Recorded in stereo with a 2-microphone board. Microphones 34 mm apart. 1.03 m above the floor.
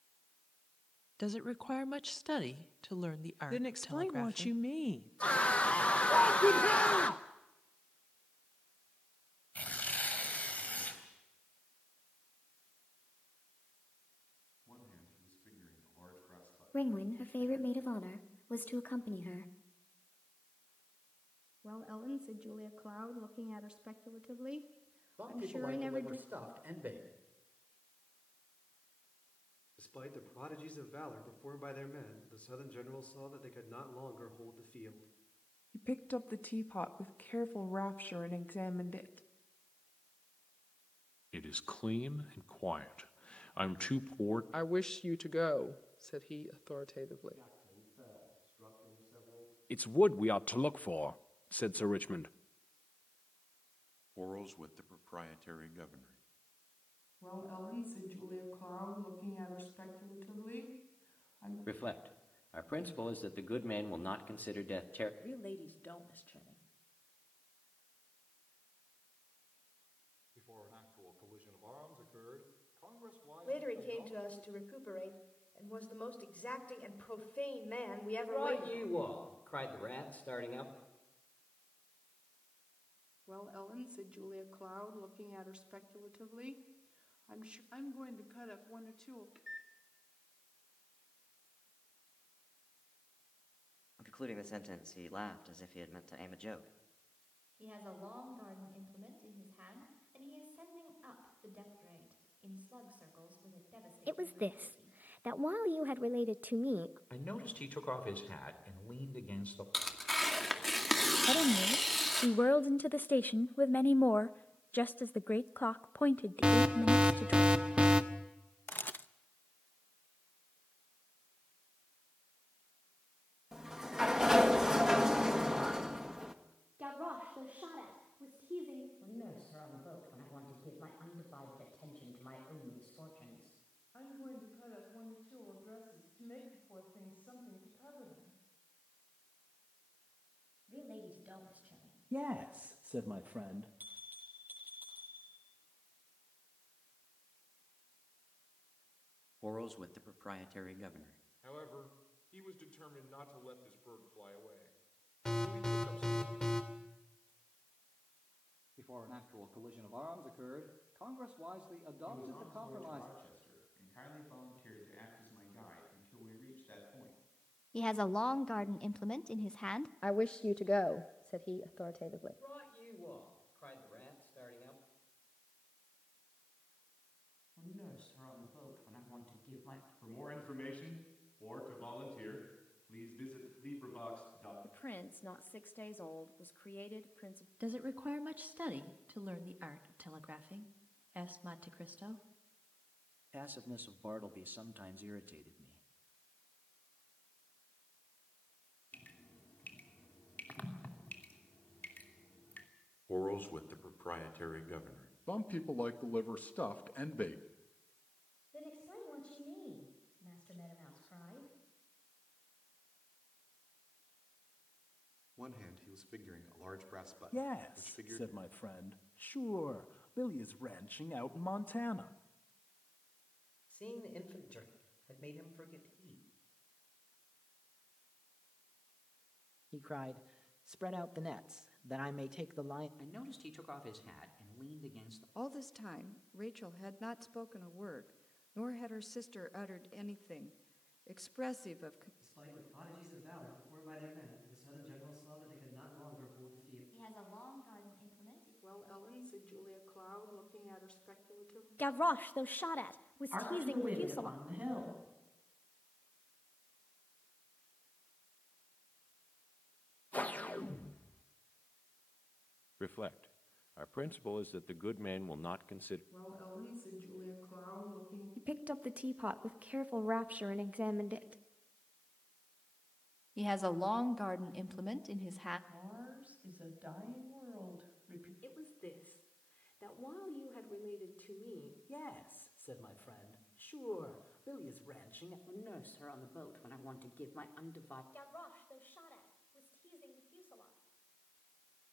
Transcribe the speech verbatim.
Does it require much study to learn the art of telegraphing? Then explain what you mean. Ringwin, her favorite maid of honor, was to accompany her. Well, Ellen, said Julia Cloud, looking at her speculatively, I'm sure I never did stuffed and baked. Despite the prodigies of valor performed by their men, the Southern generals saw that they could not longer hold the field. He picked up the teapot with careful rapture and examined it. It is clean and quiet. I'm too poor. I wish you to go, said he authoritatively. It's wood we ought to look for, said Sir Richmond. Quarrels with the proprietary governor. Well, Ellen, said Julia Cloud, looking at her speculatively. I... Reflect. Our principle is that the good man will not consider death ter- You ladies don't, Miss Channing. Before an actual collision of arms occurred, Congress... Later he came to us to recuperate, and was the most exacting and profane man we ever... Right you all, cried the rat, starting up. Well, Ellen, said Julia Cloud, looking at her speculatively, I'm sure I'm going to cut up one or two of... Concluding the sentence, he laughed as if he had meant to aim a joke. He has a long garden implement in his hand, and he is sending up the death rate in slug circles with a devastating... It was this, that while you had related to me... I noticed he took off his hat and leaned against the... Suddenly, he whirled into the station with many more, just as the great clock pointed to eight minutes to twelve. Gavroche, so shot at, was teasing... The nurse on the boat when I wanted to give my undivided attention to my own misfortunes. I'm going to cut up one or two old dresses to make the poor things something to cover them. Real ladies don't, Miss Channing. Yes, said my friend. Quarrels with the proprietary governor. However, he was determined not to let this bird fly away. Before an actual collision of arms occurred, Congress wisely adopted the compromise. And kindly volunteered to act as my guide until we reached that point. He has a long garden implement in his hand. I wish you to go, said he authoritatively. Right you all, cried the rat, starting up. A nurse her on the boat when I want to give my... For more information, or to volunteer, please visit LibriVox dot com. The prince, not six days old, was created Prince of... Does it require much study to learn the art of telegraphing? Asked Monte Cristo. Passiveness of Bartleby sometimes irritated me. Quarrels with the proprietary governor. Some people like the liver stuffed and baked. Then explain what you mean, Master Meadowmouse cried. One hand he was figuring a large brass button. Yes, which figured... said my friend. Sure, Lily is ranching out in Montana. Seeing the infant drink had made him forget to eat. He cried, spread out the nets, that I may take the line. I noticed he took off his hat and leaned against the... All this time, Rachel had not spoken a word, nor had her sister uttered anything expressive of... Despite the prodigies of valor performed by their men, the Southern generals saw that they could not longer hold the field. He has a long garden implement. Well, Ellen, said Julia Cloud, looking at her speculatively. Gavroche, though shot at, was Are teasing with Fusillon on the hill. Reflect. Our principle is that the good man will not consider... Well, Ellen, said Julia Cloud, looking... He picked up the teapot with careful rapture and examined it. He has a long garden implement in his hand. Ours is a dying world. Repeat. It was this, that while you had related to me... Yes, said my friend. Sure, Lily is ranching. I nurse her on the boat when I want to give my undivided... Gavroche, though shot at, was teasing Fusillon.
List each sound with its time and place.
1.2 s a woman speaking: 5° left (ahead or behind), 0.5 m
3.5 s a woman speaking: 10° left (ahead or behind), 0.7 m
5.2 s a scream: 45° left (ahead or behind), 0.8 m
9.6 s tearing paper: 55° left (ahead or behind), 3.5 m
14.7 s a man speaking: 55° left (ahead or behind), 8.5 m
16.7 s a woman speaking: 75° left (ahead or behind), 1.7 m
21.6 s a woman speaking: 30° right (ahead or behind), 1.5 m
25.2 s a man speaking: 70° right (ahead or behind), 4.5 m
29.8 s a man speaking: 45° left (ahead or behind), 3 m
35.7 s a woman speaking: 65° left (ahead or behind), 1.4 m
41.3 s a man speaking: 35° left (ahead or behind), 1.0 m
44.5 s a woman speaking: 15° left (ahead or behind), 0.7 m
47.3 s a man speaking: 40° right (ahead or behind), 9 m
49.7 s a man speaking: 50° left (ahead or behind), 0.5 m
54.2 s a man speaking: centre (ahead or behind), 1.3 m
57.2 s a woman speaking: 80° left, 6 m
61.7 s a man speaking: 65° left (ahead or behind), 1.9 m
65.2 s a woman speaking: 70° left (ahead or behind), 2 m
70.3 s a man speaking: 50° right (ahead or behind), 4 m
73.5 s a woman speaking: 50° left (ahead or behind), 3 m
78.3 s a man speaking: 55° left (ahead or behind), 3.5 m
83.3 s a woman speaking: 35° right (ahead or behind), 2.5 m
87.7 s a woman speaking: 15° left (ahead or behind), 2.5 m
89.3 s a microwave: 15° right (ahead or behind), 2.5 m
94.0 s a man speaking: 30° left (ahead or behind), 1.7 m
97.6 s a woman speaking: 50° right (ahead or behind), 5 m
104.1 s a woman speaking: 65° right (ahead or behind), 0.7 m
107.1 s a man speaking: 50° left (ahead or behind), 3 m
109.7 s tearing paper: centre (ahead or behind), 2 m
111.3 s a woman speaking: 70° left (ahead or behind), 0.6 m
116.4 s an alarm: 35° right (ahead or behind), 1.3 m
118.7 s a camera shutter: 80° left, 0.6 m
123.5 s a sliding door: 15° right (ahead or behind), 1.6 m
126.8 s a woman speaking: 55° right (ahead or behind), 3.5 m
129.0 s a woman speaking: 50° left (ahead or behind), 6.5 m
133.9 s a woman speaking: 70° left (ahead or behind), 5.5 m
140.7 s a woman speaking: 50° right (ahead or behind), 7 m
142.1 s a man speaking: 60° right (ahead or behind), 1.5 m
143.8 s a bell: 75° right (ahead or behind), 9 m
149.4 s a man speaking: 5° left (ahead or behind), 1.3 m
151.4 s a man speaking: 40° left (ahead or behind), 4 m
155.2 s an alarm: 20° left (ahead or behind), 3 m
158.8 s a man speaking: 50° right (ahead or behind), 1.8 m
162.1 s a man speaking: 65° left (ahead or behind), 7.5 m
167.7 s a woman speaking: 25° left (ahead or behind), 0.7 m
170.0 s a woman speaking: 35° left (ahead or behind), 0.7 m
172.4 s a man speaking: 65° left (ahead or behind), 5 m
177.6 s a woman speaking: 40° left (ahead or behind), 7.5 m
180.0 s a man speaking: 45° left (ahead or behind), 9.5 m
184.6 s a woman speaking: 80° left, 1.5 m
187.6 s a woman speaking: 60° right (ahead or behind), 1.5 m
193.3 s a man speaking: 80° right, 1.6 m
198.9 s dripping: 65° left (ahead or behind), 2.5 m
203.1 s a man speaking: 80° left, 3 m
205.3 s a man speaking: 55° left (ahead or behind), 1.8 m
208.5 s a woman speaking: 35° left (ahead or behind), 4 m
215.4 s a man speaking: 20° right (ahead or behind), 3 m
217.3 s a man speaking: 70° left (ahead or behind), 1.1 m
223.7 s a man speaking: 45° left (ahead or behind), 4 m
229.7 s a man speaking: 20° right (ahead or behind), 1.2 m
233.0 s a man speaking: centre (ahead or behind), 2 m
235.3 s a woman speaking: 5° left (ahead or behind), 1.2 m
242.2 s a man speaking: 20° right (ahead or behind), 9.5 m
246.9 s a woman speaking: 60° left (ahead or behind), 7 m
248.6 s a woman speaking: 35° left (ahead or behind), 4 m
251.8 s a woman speaking: 75° left (ahead or behind), 1.0 m
253.3 s a woman speaking: 50° right (ahead or behind), 8.5 m
260.1 s a whoosh: 55° left (ahead or behind), 1.2 m
262.8 s a man speaking: 70° left (ahead or behind), 0.6 m
266.1 s a woman speaking: 75° left (ahead or behind), 10 m
268.4 s a woman speaking: 50° right (ahead or behind), 1.5 m
273.4 s a woman speaking: 5° right (ahead or behind), 1.5 m
275.7 s a woman speaking: 50° right (ahead or behind), 5 m
278.4 s a woman speaking: 60° left (ahead or behind), 3.5 m
281.9 s a man speaking: 85° left, 3 m
285.5 s a woman speaking: 70° left (ahead or behind), 3 m
288.1 s a woman speaking: 80° left, 4 m